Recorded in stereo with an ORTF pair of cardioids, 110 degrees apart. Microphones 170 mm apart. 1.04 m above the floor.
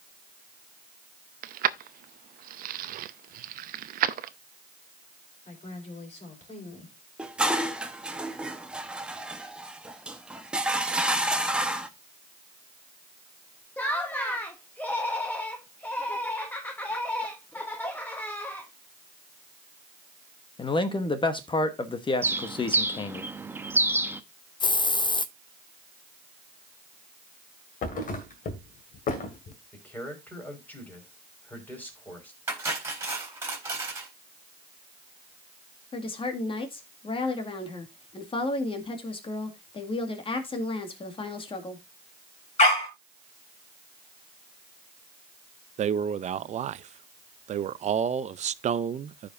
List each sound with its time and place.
1.4 s keys jangling: 55° right, 0.6 m
5.5 s a woman speaking: 35° left, 5 m
7.2 s dishes clattering: 5° right, 1.1 m
13.8 s laughter: 10° left, 1.1 m
20.6 s a man speaking: 30° left, 1.1 m
22.2 s a bird: 10° right, 0.8 m
24.6 s a hiss: 30° left, 0.6 m
27.8 s a thud: 55° left, 2.0 m
29.7 s a man speaking: 10° left, 4.5 m
32.5 s cutlery clinking: 15° right, 4 m
35.9 s a woman speaking: 35° left, 2 m
42.6 s a dog barking: 45° left, 3.5 m
45.8 s a man speaking: 45° right, 0.5 m